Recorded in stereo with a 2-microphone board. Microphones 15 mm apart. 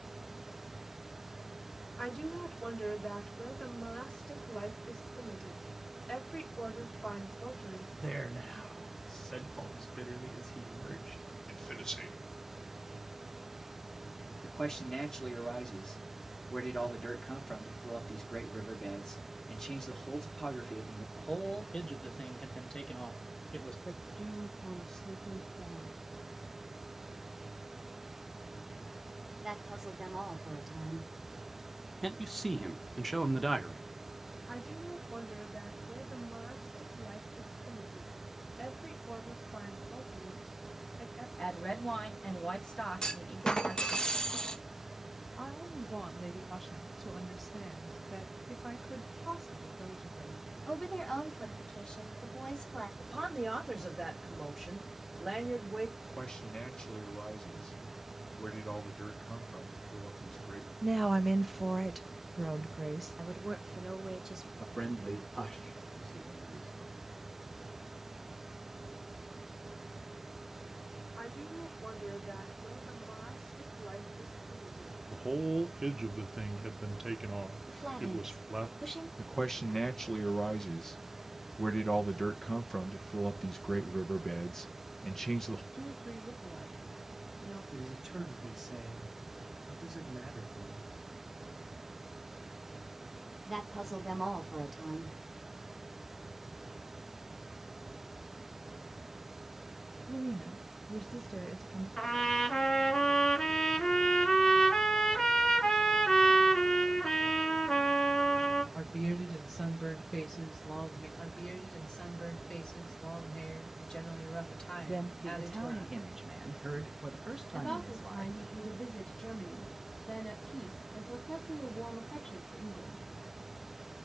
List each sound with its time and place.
2.0 s a woman speaking: 60° left (ahead or behind), 2 m
8.0 s a man speaking: 30° left (ahead or behind), 1.3 m
11.5 s a man speaking: 35° left (ahead or behind), 1.3 m
14.4 s a man speaking: 40° left (ahead or behind), 1.9 m
21.1 s a man speaking: 55° left (ahead or behind), 1.2 m
23.9 s a woman speaking: 30° left (ahead or behind), 0.5 m
29.4 s a woman speaking: 15° right (ahead or behind), 1.3 m
32.0 s a man speaking: 5° left (ahead or behind), 0.8 m
34.5 s a woman speaking: 5° left (ahead or behind), 0.9 m
41.4 s a woman speaking: 60° left (ahead or behind), 1.4 m
43.0 s a clunk: 55° left (ahead or behind), 0.6 m
45.4 s a woman speaking: centre (ahead or behind), 0.8 m
50.7 s a woman speaking: 70° left (ahead or behind), 1.9 m
53.0 s a woman speaking: 5° right (ahead or behind), 1.7 m
56.0 s a man speaking: 70° left (ahead or behind), 1.6 m
60.8 s a woman speaking: 5° right (ahead or behind), 0.7 m
63.2 s a woman speaking: 30° right (ahead or behind), 0.6 m
64.6 s a man speaking: 50° left (ahead or behind), 1.9 m
71.2 s a woman speaking: 75° left (ahead or behind), 2.5 m
75.1 s a man speaking: 30° right (ahead or behind), 0.8 m
77.7 s a woman speaking: 20° left (ahead or behind), 1.0 m
79.2 s a man speaking: 20° left (ahead or behind), 0.7 m
85.7 s a woman speaking: 55° left (ahead or behind), 1.3 m
87.7 s a man speaking: 5° right (ahead or behind), 1.8 m
93.5 s a woman speaking: centre (ahead or behind), 1.1 m
100.1 s a woman speaking: 20° left (ahead or behind), 0.8 m
102.0 s a trumpet: 55° left (ahead or behind), 2 m
108.7 s a woman speaking: 20° left (ahead or behind), 0.7 m
111.2 s a woman speaking: 65° left (ahead or behind), 2.5 m
114.8 s a man speaking: 20° right (ahead or behind), 0.6 m
117.5 s a woman speaking: 60° left (ahead or behind), 1.7 m